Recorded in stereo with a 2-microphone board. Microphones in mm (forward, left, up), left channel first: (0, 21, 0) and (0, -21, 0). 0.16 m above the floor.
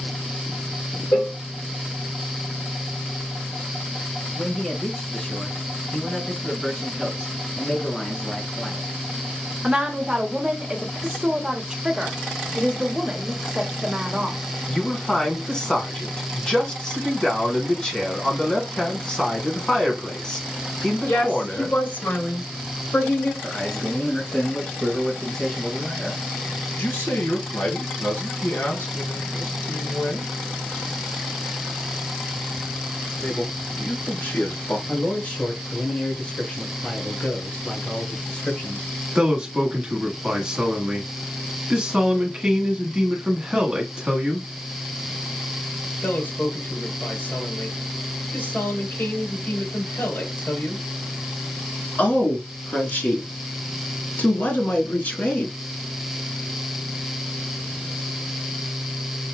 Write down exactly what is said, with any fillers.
When he had reached the shore, he went up into a birchen copse and made the lions lie quiet. A man without a woman is a pistol without a trigger. It is the woman that sets the man off. You will find the sergeant just sitting down in the chair on the left-hand side of the fireplace. In the yes, corner... Yes, he was smiling. For he knew her eyes gleaming and her thin lips quiver with insatiable desire. Did you say your private cousin? He asked in an interesting way. Mabel, do you think she is buff? My lord's short preliminary description of Pliable goes, like all his descriptions. Fellow spoken to replied sullenly, "This Solomon Kane is a demon from hell, I tell you." Fellow spoken to replied sullenly, "This Solomon Kane is a demon from hell, I tell you." "Oh," cried she, "to what am I betrayed?"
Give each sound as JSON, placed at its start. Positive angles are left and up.
{"t": 1.1, "sound": "a cowbell", "side_deg": 70, "distance_m": 2.5}
{"t": 4.4, "sound": "a man speaking", "side_deg": 15, "distance_m": 1.6}
{"t": 9.6, "sound": "a woman speaking", "side_deg": -20, "distance_m": 1.4}
{"t": 14.7, "sound": "a man speaking", "side_deg": 20, "distance_m": 1.4}
{"t": 21.1, "sound": "a woman speaking", "side_deg": 50, "distance_m": 2.5}
{"t": 23.4, "sound": "a man speaking", "side_deg": 15, "distance_m": 1.6}
{"t": 26.7, "sound": "a man speaking", "side_deg": 65, "distance_m": 3.0}
{"t": 33.2, "sound": "a man speaking", "side_deg": 45, "distance_m": 2.5}
{"t": 34.9, "sound": "a man speaking", "side_deg": 30, "distance_m": 1.9}
{"t": 39.1, "sound": "a man speaking", "side_deg": -20, "distance_m": 1.2}
{"t": 46.0, "sound": "a man speaking", "side_deg": 60, "distance_m": 4.0}
{"t": 52.0, "sound": "a woman speaking", "side_deg": 45, "distance_m": 1.5}